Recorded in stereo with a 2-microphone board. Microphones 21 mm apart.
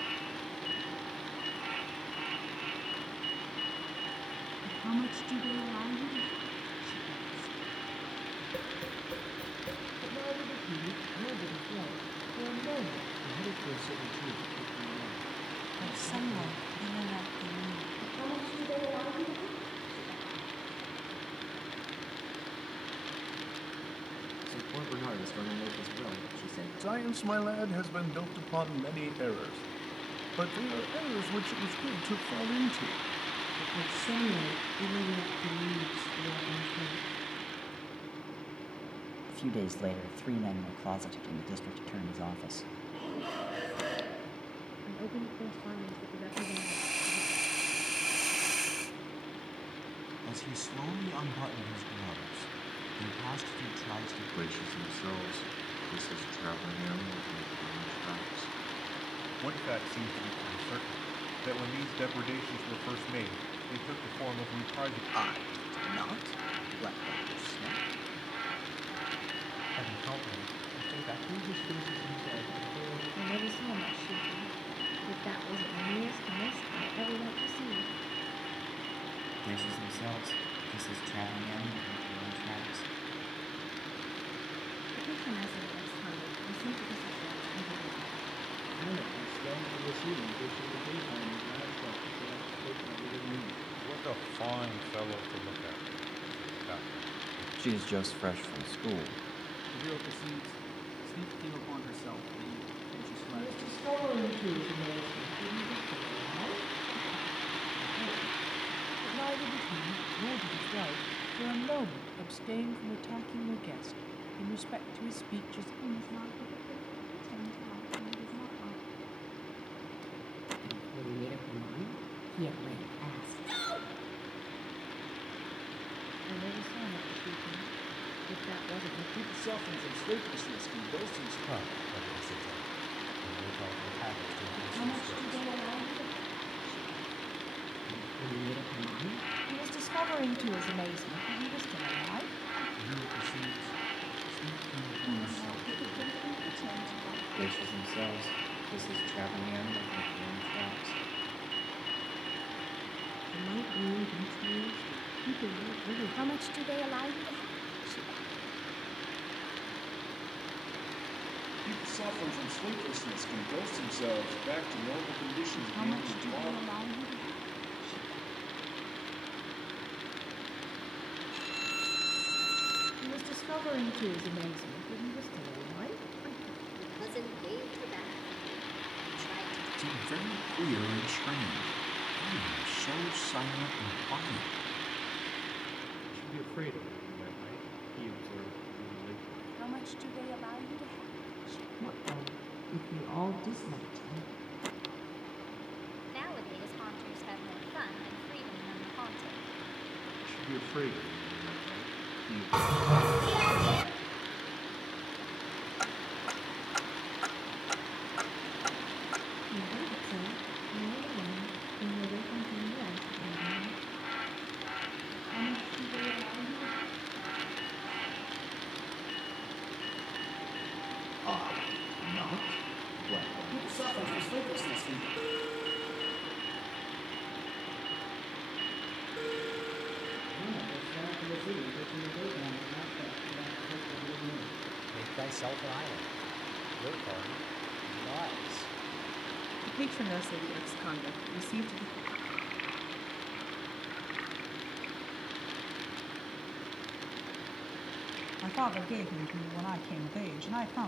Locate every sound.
4.6 s a woman speaking: 25° right (ahead or behind), 1.7 m
8.5 s tapping: 80° left, 7 m
10.0 s a woman speaking: 75° left (ahead or behind), 5 m
13.2 s a man speaking: 50° left (ahead or behind), 3 m
15.8 s a woman speaking: 15° right (ahead or behind), 1.8 m
18.0 s a woman speaking: 70° left (ahead or behind), 8 m
24.5 s a man speaking: 55° left (ahead or behind), 2.5 m
26.8 s a man speaking: 10° left (ahead or behind), 1.0 m
33.7 s a woman speaking: 5° right (ahead or behind), 5.5 m
39.3 s a man speaking: 35° left (ahead or behind), 1.2 m
42.9 s a shout: 5° right (ahead or behind), 4 m
44.9 s a woman speaking: 45° left (ahead or behind), 3.5 m
46.3 s a hiss: centre (ahead or behind), 1.4 m
50.2 s a man speaking: 15° right (ahead or behind), 2 m
54.3 s a man speaking: 55° left (ahead or behind), 2.5 m
59.4 s a man speaking: 5° right (ahead or behind), 1.0 m
65.1 s a man speaking: 20° left (ahead or behind), 1.1 m
69.8 s a woman speaking: 5° right (ahead or behind), 2 m
71.3 s a man speaking: 65° left (ahead or behind), 9 m
73.2 s a woman speaking: 45° left (ahead or behind), 4 m
79.4 s a man speaking: centre (ahead or behind), 5 m
84.9 s a woman speaking: 30° left (ahead or behind), 2.5 m
88.7 s a man speaking: 60° left (ahead or behind), 3.5 m
93.7 s a man speaking: 5° right (ahead or behind), 1.2 m
97.6 s a man speaking: 20° left (ahead or behind), 0.9 m
99.7 s a man speaking: 25° left (ahead or behind), 1.5 m
103.3 s a woman speaking: 80° left, 9.5 m
109.0 s a woman speaking: 30° left (ahead or behind), 1.1 m
115.8 s a woman speaking: 60° left (ahead or behind), 2.5 m
120.6 s a woman speaking: 70° left (ahead or behind), 4.5 m
123.5 s a shout: 45° left (ahead or behind), 4 m
126.3 s a woman speaking: 75° left (ahead or behind), 3.5 m
129.2 s a man speaking: 45° left (ahead or behind), 4 m
131.5 s a man speaking: centre (ahead or behind), 1.8 m
134.6 s a woman speaking: 55° left (ahead or behind), 9 m
137.9 s a woman speaking: 65° left (ahead or behind), 2.5 m
139.5 s a woman speaking: 50° left (ahead or behind), 2 m
142.8 s a man speaking: 5° right (ahead or behind), 3 m
145.1 s a woman speaking: 30° left (ahead or behind), 7.5 m
147.4 s a man speaking: 55° left (ahead or behind), 6.5 m
153.3 s a woman speaking: 35° left (ahead or behind), 2.5 m
156.0 s a woman speaking: 5° left (ahead or behind), 0.9 m
161.7 s a man speaking: 30° left (ahead or behind), 5 m
165.5 s a woman speaking: 35° right (ahead or behind), 1.4 m
171.3 s a violin: 5° right (ahead or behind), 4 m
173.0 s a woman speaking: 60° left (ahead or behind), 3.5 m
176.8 s a woman speaking: 15° left (ahead or behind), 5.5 m
179.8 s a man speaking: 20° left (ahead or behind), 2.5 m
186.1 s a man speaking: 70° left (ahead or behind), 4 m
189.4 s a woman speaking: 5° left (ahead or behind), 1.9 m
191.8 s a woman speaking: 60° left (ahead or behind), 2.5 m
196.1 s a woman speaking: 15° right (ahead or behind), 1.6 m
200.2 s a man speaking: 45° left (ahead or behind), 3 m
202.5 s a bell: 25° right (ahead or behind), 1.3 m
205.8 s ticking: 10° left (ahead or behind), 0.8 m
209.5 s a woman speaking: 70° left (ahead or behind), 4 m
215.1 s a woman speaking: 30° left (ahead or behind), 8 m
221.2 s a man speaking: 75° left (ahead or behind), 6 m
223.5 s a man speaking: 30° left (ahead or behind), 8.5 m
225.2 s a phone ringing: centre (ahead or behind), 7 m
230.3 s a man speaking: centre (ahead or behind), 9 m
234.9 s a man speaking: 25° right (ahead or behind), 1.0 m
239.7 s a woman speaking: 25° left (ahead or behind), 2 m
242.0 s keys jangling: 5° right (ahead or behind), 3.5 m
248.4 s a woman speaking: 30° right (ahead or behind), 1.4 m